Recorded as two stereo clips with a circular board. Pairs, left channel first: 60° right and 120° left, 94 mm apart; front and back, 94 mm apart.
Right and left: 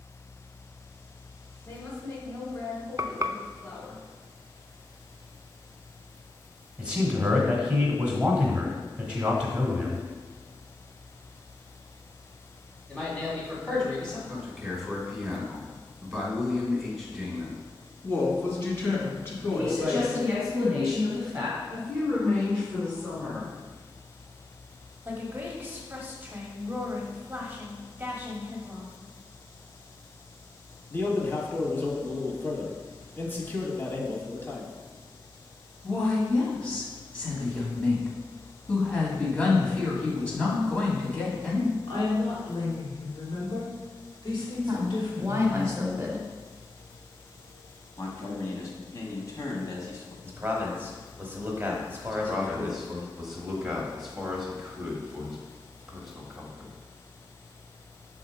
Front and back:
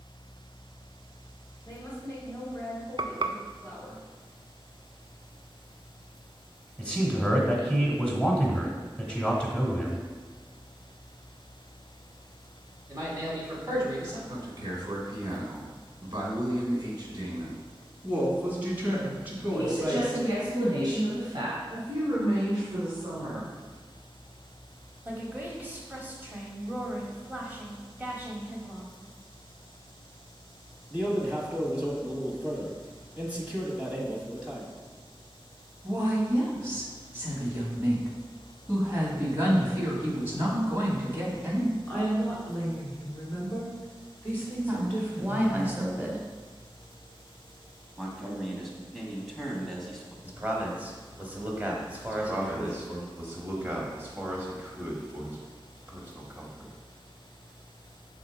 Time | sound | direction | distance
1.6 | a woman speaking | 45° right | 1.5 m
3.0 | frying | 170° left | 0.5 m
6.8 | a man speaking | 60° left | 1.3 m
12.9 | a man speaking | 135° right | 2.5 m
14.3 | a man speaking | 150° right | 2.0 m
18.0 | a woman speaking | 115° right | 1.9 m
19.5 | a woman speaking | 160° right | 1.8 m
21.7 | a woman speaking | 130° right | 2.5 m
25.1 | a woman speaking | 140° left | 1.2 m
30.9 | a man speaking | 110° right | 1.4 m
35.8 | a woman speaking | 125° right | 1.8 m
41.9 | a woman speaking | 65° right | 2.5 m
44.7 | a woman speaking | 130° left | 1.2 m
48.0 | a man speaking | 90° right | 1.4 m
50.2 | a man speaking | 135° left | 1.0 m
52.1 | a man speaking | 155° right | 1.1 m